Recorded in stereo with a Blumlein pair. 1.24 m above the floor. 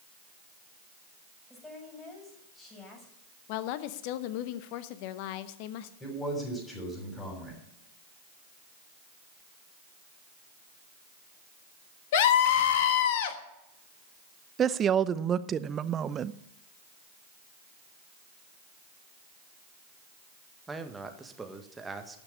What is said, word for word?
Is there any news? She asked. While love is still the moving force of their lives, they must... It was his chosen comrade. Bessie Alden looked at him a moment. I am not disposed to ask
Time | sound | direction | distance
1.5 | a woman speaking | 10° left | 6 m
3.5 | a woman speaking | 45° left | 0.9 m
6.0 | a man speaking | 15° left | 6.5 m
12.1 | a scream | 50° left | 1.4 m
14.6 | a woman speaking | 25° right | 0.6 m
20.7 | a man speaking | 10° right | 1.6 m